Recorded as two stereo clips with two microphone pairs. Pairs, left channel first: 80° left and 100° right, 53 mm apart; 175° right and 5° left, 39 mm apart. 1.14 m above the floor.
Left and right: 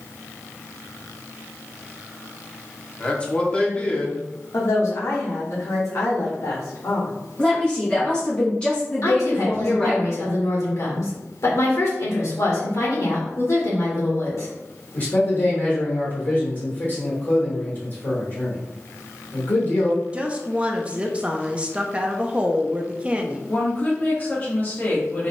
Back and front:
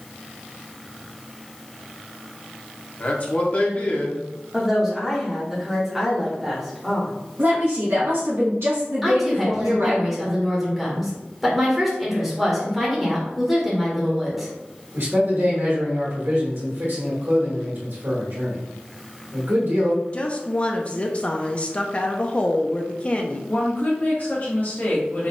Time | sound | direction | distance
3.0 | a man speaking | 145° left | 0.9 m
4.5 | a woman speaking | 85° left | 1.3 m
7.4 | a woman speaking | 15° left | 1.1 m
9.0 | a woman speaking | 90° left | 1.6 m
14.9 | a man speaking | 35° left | 1.6 m
20.1 | a woman speaking | 145° right | 0.5 m
23.5 | a woman speaking | 140° left | 1.7 m